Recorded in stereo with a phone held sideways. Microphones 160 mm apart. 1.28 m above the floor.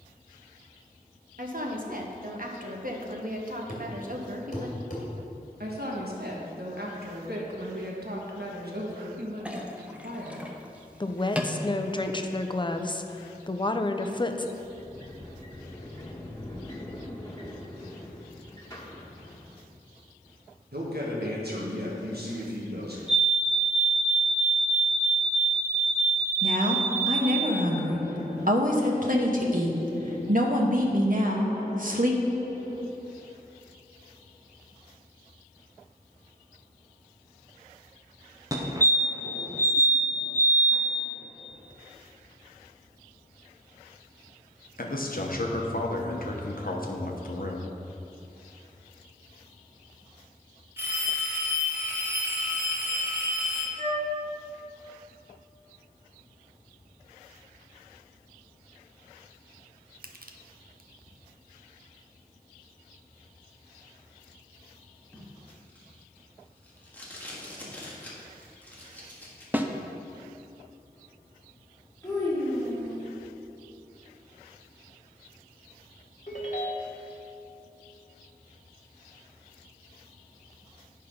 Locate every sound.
1.4 s a woman speaking: 60° right (ahead or behind), 1.1 m
3.7 s a thud: 55° left (ahead or behind), 2.5 m
5.6 s a woman speaking: 80° right, 1.4 m
9.4 s a clink: 5° right (ahead or behind), 0.7 m
11.0 s a woman speaking: 30° left (ahead or behind), 0.5 m
14.6 s a sliding door: 25° left (ahead or behind), 1.4 m
20.7 s a man speaking: 80° right, 1.4 m
23.1 s a fire alarm: 5° right (ahead or behind), 2.5 m
26.4 s a woman speaking: 60° right (ahead or behind), 1.1 m
38.5 s a fire alarm: 20° right (ahead or behind), 1.1 m
44.8 s a man speaking: 65° left (ahead or behind), 1.1 m
50.8 s a phone ringing: 15° right (ahead or behind), 1.2 m
53.8 s a flute: 55° right (ahead or behind), 2.5 m
60.0 s crushing: 65° right (ahead or behind), 0.6 m
65.1 s tape being pulled: 10° left (ahead or behind), 1.7 m
69.5 s a snare drum: 10° right (ahead or behind), 0.6 m
72.0 s a child speaking: 20° left (ahead or behind), 2 m
76.3 s a ringtone: 50° left (ahead or behind), 1.5 m